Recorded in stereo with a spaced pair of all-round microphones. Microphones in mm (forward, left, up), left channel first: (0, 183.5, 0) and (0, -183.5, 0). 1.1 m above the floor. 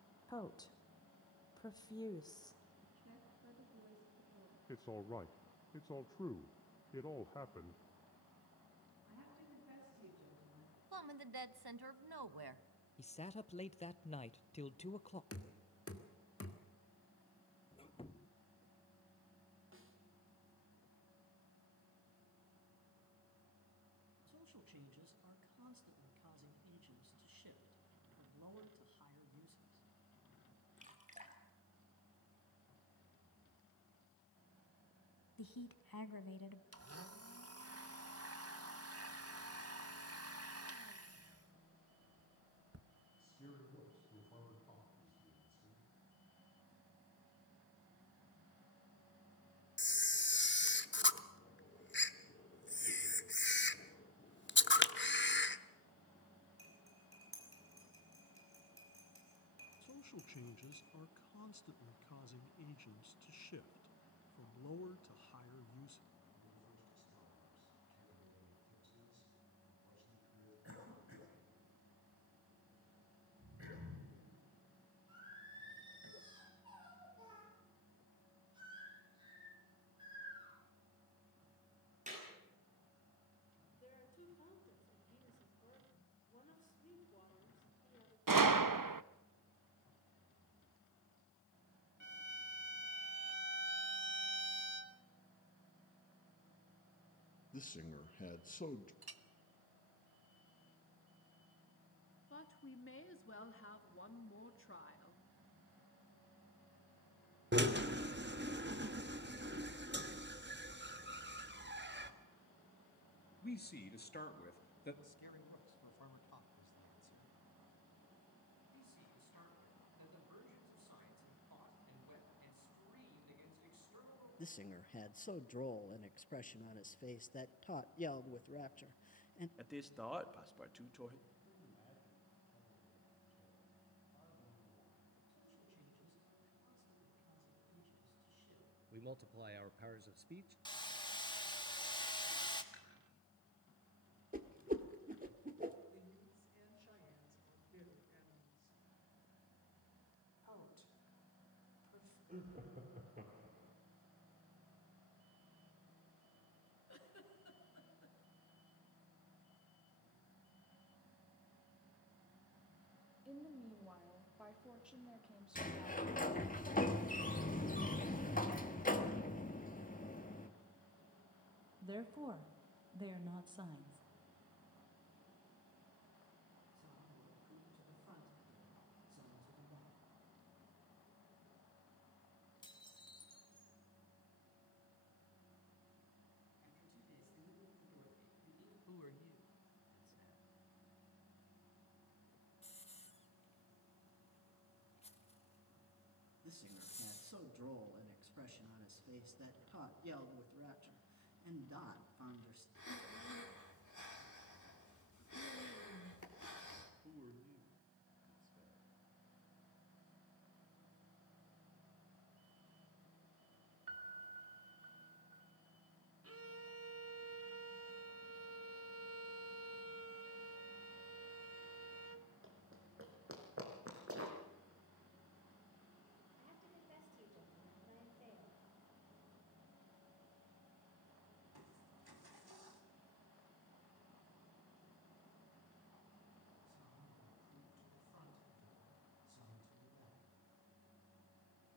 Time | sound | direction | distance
0.3 | a woman speaking | 10° left (ahead or behind) | 0.8 m
3.0 | a woman speaking | 40° right (ahead or behind) | 2 m
4.7 | a man speaking | 10° left (ahead or behind) | 0.5 m
9.1 | a woman speaking | 70° right (ahead or behind) | 9.5 m
10.9 | a woman speaking | 85° right | 0.9 m
13.0 | a man speaking | 20° left (ahead or behind) | 0.5 m
15.3 | knocking | 40° left (ahead or behind) | 1.7 m
17.7 | a squeak | 15° left (ahead or behind) | 0.7 m
19.7 | a snare drum | 35° right (ahead or behind) | 2.5 m
24.3 | a man speaking | 65° right (ahead or behind) | 2 m
30.8 | dripping | 20° right (ahead or behind) | 2.5 m
35.4 | a woman speaking | 65° left (ahead or behind) | 1.5 m
36.7 | a blender | 40° right (ahead or behind) | 1.2 m
43.2 | a man speaking | 15° left (ahead or behind) | 6.5 m
49.8 | a camera shutter | 30° left (ahead or behind) | 0.7 m
56.6 | cutlery clinking | 90° right | 5 m
59.8 | a man speaking | 50° left (ahead or behind) | 0.7 m
66.3 | a man speaking | 75° right (ahead or behind) | 8 m
70.6 | a cough | 40° right (ahead or behind) | 7.5 m
75.1 | singing | 10° right (ahead or behind) | 7.5 m
82.1 | a clap | 20° right (ahead or behind) | 10 m
83.8 | a woman speaking | 20° left (ahead or behind) | 4 m
88.3 | a gunshot | 60° right (ahead or behind) | 0.7 m
92.0 | a violin | 30° right (ahead or behind) | 1.4 m
97.5 | a man speaking | 20° left (ahead or behind) | 1.1 m
99.0 | a clink | 80° right | 0.9 m
102.3 | a woman speaking | 35° left (ahead or behind) | 1.7 m
107.5 | a drill | 30° right (ahead or behind) | 1.3 m
113.4 | a man speaking | 25° left (ahead or behind) | 1.7 m
115.0 | a man speaking | 75° left (ahead or behind) | 1.5 m
118.7 | a man speaking | 65° right (ahead or behind) | 4 m
124.4 | a man speaking | 20° left (ahead or behind) | 0.7 m
129.6 | a man speaking | centre (ahead or behind) | 1.6 m
131.3 | a man speaking | 15° left (ahead or behind) | 6 m
135.3 | a man speaking | 70° right (ahead or behind) | 7.5 m
138.9 | a man speaking | 25° right (ahead or behind) | 0.6 m
140.7 | hammering | 10° left (ahead or behind) | 1.4 m
142.7 | dishes clattering | 35° right (ahead or behind) | 5.5 m
144.3 | a whoosh | 20° right (ahead or behind) | 1.6 m
145.9 | a woman speaking | 30° right (ahead or behind) | 5.5 m
150.4 | a woman speaking | 65° left (ahead or behind) | 4 m
152.3 | laughter | 20° right (ahead or behind) | 2.5 m
156.9 | a giggle | 45° left (ahead or behind) | 4 m
163.2 | a woman speaking | 5° right (ahead or behind) | 2.5 m
165.6 | a sliding door | 20° left (ahead or behind) | 1.3 m
171.8 | a woman speaking | 10° right (ahead or behind) | 1.8 m
176.7 | a man speaking | 50° right (ahead or behind) | 4 m
182.6 | dishes clattering | 10° left (ahead or behind) | 2.5 m
186.6 | a man speaking | 65° right (ahead or behind) | 7.5 m
188.9 | a man speaking | 65° left (ahead or behind) | 1.2 m
192.6 | a hiss | 15° left (ahead or behind) | 1.3 m
196.4 | a man speaking | 45° right (ahead or behind) | 2.0 m
202.8 | breathing | 55° left (ahead or behind) | 3 m
207.0 | a man speaking | 20° right (ahead or behind) | 2.0 m
213.9 | a piano | 60° right (ahead or behind) | 2 m
216.2 | a violin | 40° right (ahead or behind) | 0.9 m
222.4 | running footsteps | 35° right (ahead or behind) | 3.5 m
226.4 | a woman speaking | 20° right (ahead or behind) | 6 m
231.4 | crushing | 85° right | 3 m
236.7 | a man speaking | 75° right (ahead or behind) | 6.5 m